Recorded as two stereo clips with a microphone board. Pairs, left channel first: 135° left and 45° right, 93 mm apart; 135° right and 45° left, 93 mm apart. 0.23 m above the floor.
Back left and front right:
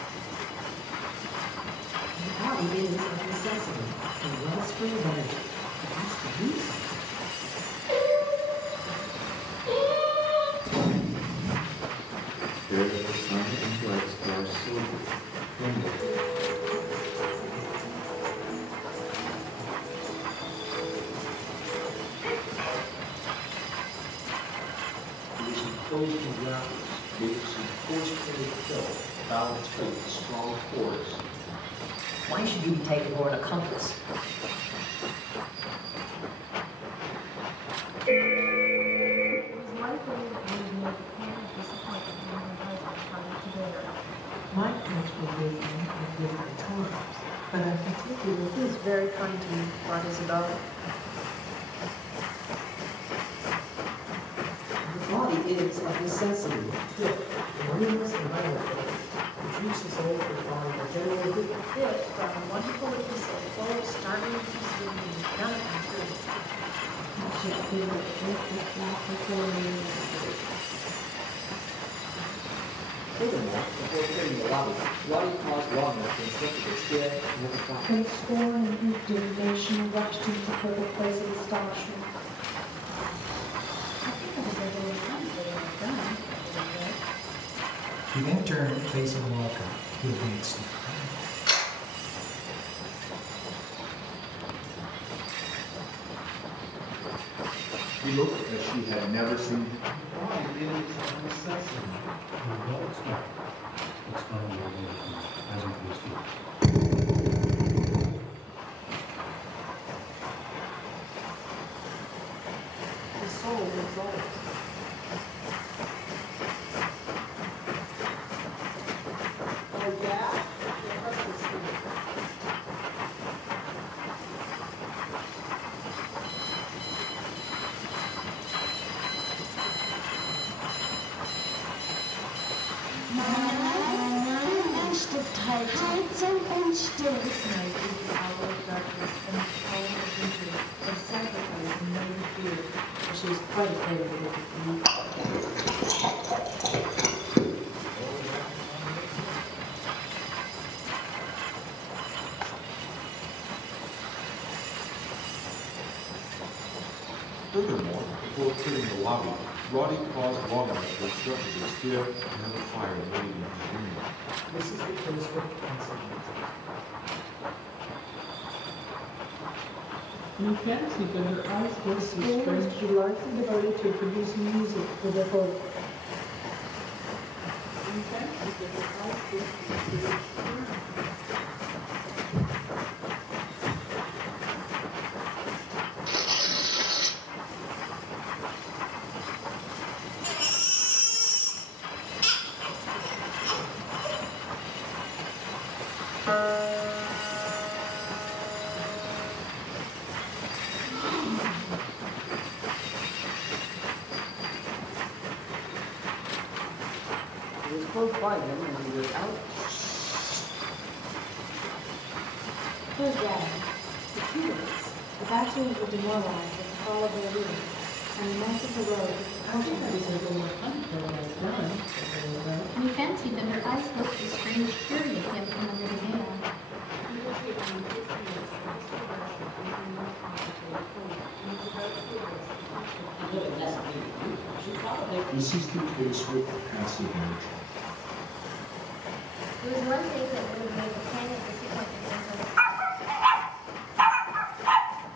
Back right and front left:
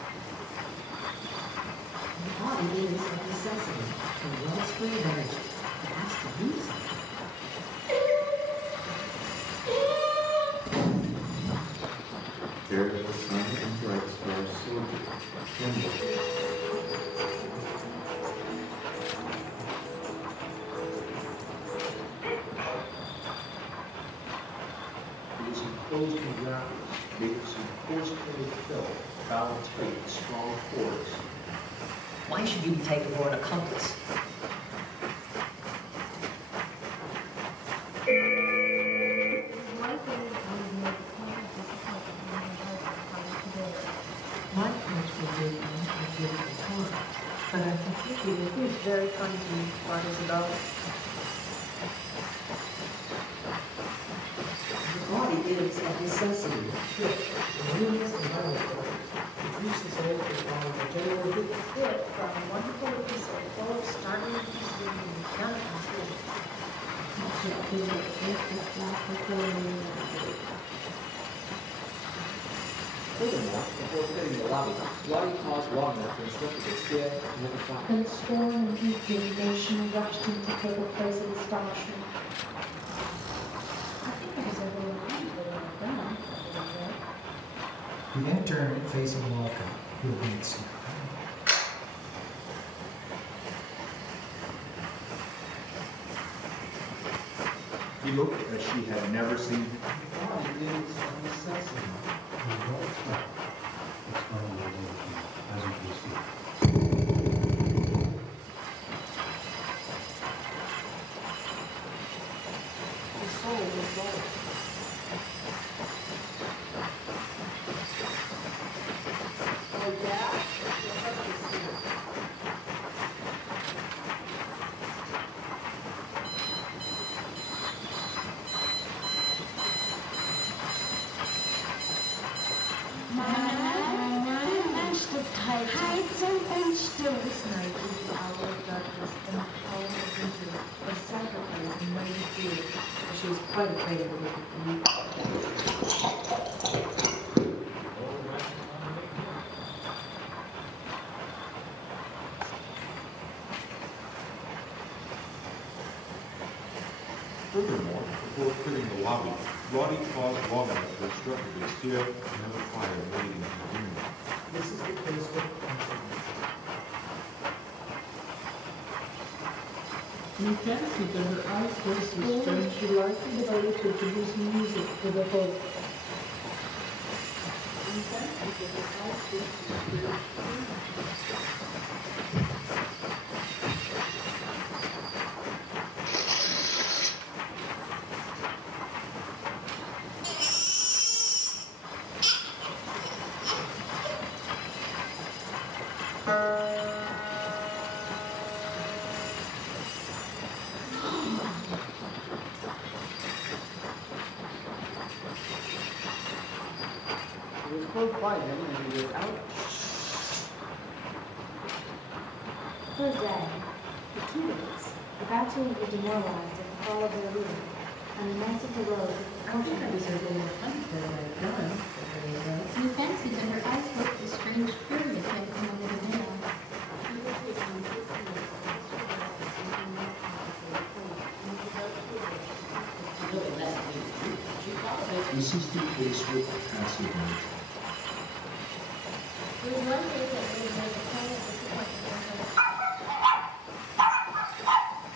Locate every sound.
2.2 s a man speaking: 50° left, 2.5 m
7.9 s singing: 120° left, 3.5 m
10.6 s a gunshot: 25° right, 1.2 m
12.7 s a man speaking: 105° left, 2.5 m
16.0 s a guitar: 85° left, 3.5 m
22.2 s a sneeze: 155° right, 1.1 m
25.4 s a man speaking: 95° left, 3 m
32.3 s a man speaking: 120° left, 1.2 m
38.1 s an alarm: 45° right, 1.1 m
39.5 s a woman speaking: 105° right, 1.5 m
44.5 s a woman speaking: 120° left, 1.6 m
48.5 s a woman speaking: 90° right, 1.1 m
54.9 s a man speaking: 95° left, 2.5 m
56.9 s a man speaking: 75° left, 3 m
61.5 s a woman speaking: 140° right, 1.0 m
67.1 s a woman speaking: 115° left, 3.5 m
73.2 s a man speaking: 90° left, 3.5 m
77.9 s a woman speaking: 110° left, 3.5 m
82.7 s a zipper: 15° left, 1.9 m
84.0 s a woman speaking: 70° left, 3 m
88.1 s a man speaking: 135° right, 1.6 m
91.5 s a camera shutter: 110° left, 2.5 m
98.0 s a man speaking: 140° left, 1.8 m
99.9 s a man speaking: 30° left, 2.5 m
102.9 s a man speaking: 50° left, 2.5 m
106.6 s a drill: 75° right, 1.0 m
113.2 s a woman speaking: 65° right, 1.6 m
119.7 s a woman speaking: 115° left, 1.8 m
126.2 s an alarm clock: 120° left, 4 m
132.9 s a cupboard door: 65° right, 0.8 m
137.2 s a woman speaking: 85° left, 1.4 m
143.1 s a woman speaking: 115° left, 2 m
144.8 s chewing: 80° left, 1.4 m
147.9 s a man speaking: 80° left, 3 m
152.4 s a drawer: 65° left, 0.5 m
157.5 s a man speaking: 85° right, 1.1 m
164.5 s a man speaking: 85° left, 3.5 m
170.4 s a woman speaking: 135° left, 2 m
172.0 s a woman speaking: 75° right, 1.2 m
177.8 s a woman speaking: 90° left, 3.5 m
179.7 s footsteps: 95° left, 2.5 m; by 183.8 s 110° left, 4.5 m
186.1 s tearing paper: 85° right, 0.6 m
190.2 s a baby crying: 65° left, 1.3 m
196.3 s a piano: 25° left, 1.1 m
200.8 s a gasp: 30° left, 1.7 m
207.6 s a man speaking: 40° left, 1.2 m
209.5 s tearing paper: 120° left, 2.5 m
213.0 s a woman speaking: 100° left, 1.6 m
219.5 s a woman speaking: 125° left, 2.5 m
222.8 s a woman speaking: 35° left, 1.4 m
227.1 s a woman speaking: 60° left, 2.5 m
233.2 s a man speaking: 115° left, 3 m
235.3 s a man speaking: straight ahead, 1.7 m
239.6 s a woman speaking: 160° right, 0.9 m
242.6 s a dog barking: 25° left, 0.6 m